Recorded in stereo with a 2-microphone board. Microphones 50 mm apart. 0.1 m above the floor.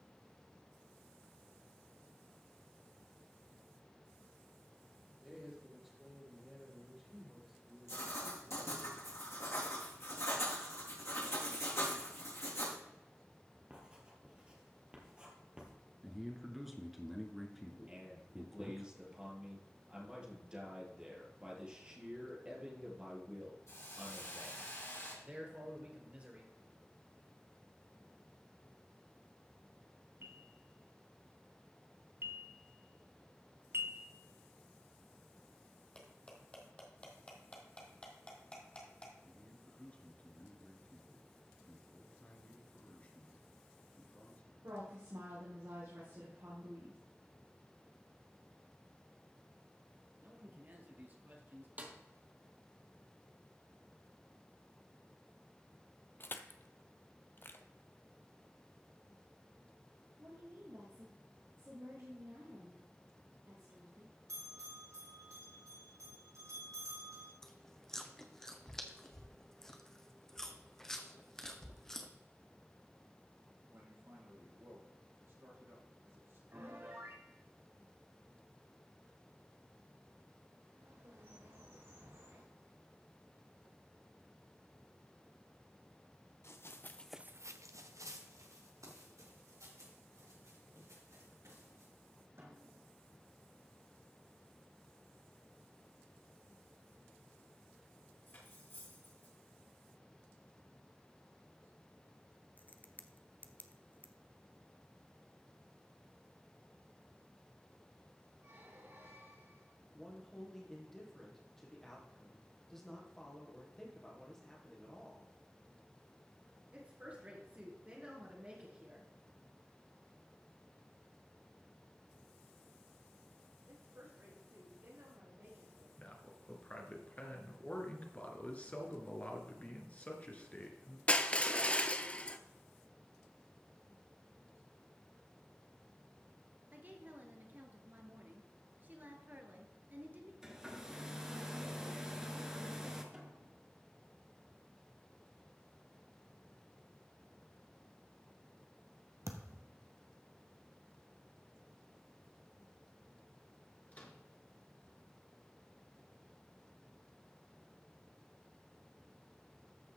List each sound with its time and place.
5.2 s a man speaking: 5° right (ahead or behind), 4 m
7.9 s writing: 65° left (ahead or behind), 3 m
13.7 s writing: 20° right (ahead or behind), 2 m
16.0 s a man speaking: 5° right (ahead or behind), 1.1 m
17.9 s a man speaking: 20° right (ahead or behind), 2.5 m
23.7 s a hiss: 65° left (ahead or behind), 4 m
25.2 s a man speaking: 25° right (ahead or behind), 2.5 m
30.2 s a bell: 55° right (ahead or behind), 0.9 m
36.0 s cutlery clinking: 20° left (ahead or behind), 1.9 m
39.2 s a man speaking: 25° left (ahead or behind), 1.8 m
44.6 s a woman speaking: 70° right (ahead or behind), 3.5 m
50.2 s a man speaking: 35° right (ahead or behind), 1.8 m
51.8 s a snare drum: 35° right (ahead or behind), 1.3 m
56.2 s crushing: 45° left (ahead or behind), 0.7 m
60.2 s a woman speaking: 55° right (ahead or behind), 1.9 m
64.3 s a bell: 85° right, 5 m
67.4 s chewing: 10° left (ahead or behind), 0.9 m
73.7 s a man speaking: 55° right (ahead or behind), 3 m
76.5 s a piano: 50° right (ahead or behind), 1.1 m
80.7 s a bird: 80° right, 4.5 m
86.4 s running footsteps: 60° left (ahead or behind), 1.1 m; by 91.9 s 80° right, 7 m
92.4 s a snare drum: 50° right (ahead or behind), 2.5 m
98.3 s cutlery clinking: 45° left (ahead or behind), 4.5 m
102.6 s a crack: 35° left (ahead or behind), 0.7 m
108.4 s a squeak: 55° right (ahead or behind), 2.5 m
109.9 s a man speaking: 10° left (ahead or behind), 3 m
116.7 s a woman speaking: 30° right (ahead or behind), 2.0 m
123.7 s a woman speaking: 60° right (ahead or behind), 5 m
126.0 s a man speaking: 30° left (ahead or behind), 1.3 m
131.1 s crushing: 25° left (ahead or behind), 0.5 m
136.7 s a woman speaking: 40° right (ahead or behind), 1.4 m
140.4 s a hair dryer: 10° right (ahead or behind), 1.2 m
143.1 s a snare drum: 15° right (ahead or behind), 2 m
149.3 s a thud: 65° right (ahead or behind), 1.0 m
153.9 s a microwave: 30° left (ahead or behind), 1.5 m